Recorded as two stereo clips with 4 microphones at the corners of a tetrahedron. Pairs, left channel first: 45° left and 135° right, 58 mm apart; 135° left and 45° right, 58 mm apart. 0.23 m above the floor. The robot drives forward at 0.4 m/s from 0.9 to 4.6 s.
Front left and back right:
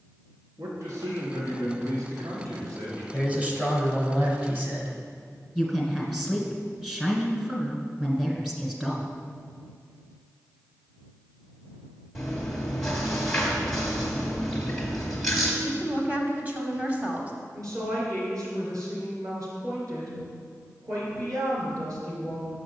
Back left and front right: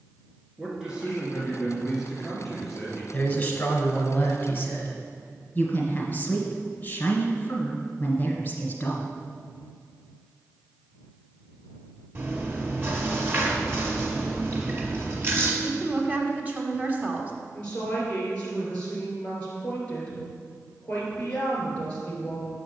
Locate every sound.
0.6 s a man speaking: 125° right, 2.5 m; by 3.0 s 140° right, 3 m
3.1 s a man speaking: 175° left, 1.1 m; by 5.0 s straight behind, 1.5 m
5.5 s a woman speaking: 155° left, 1.4 m
12.2 s chewing: 45° right, 1.5 m
15.6 s a woman speaking: 90° right, 1.2 m
17.5 s a woman speaking: 155° right, 3 m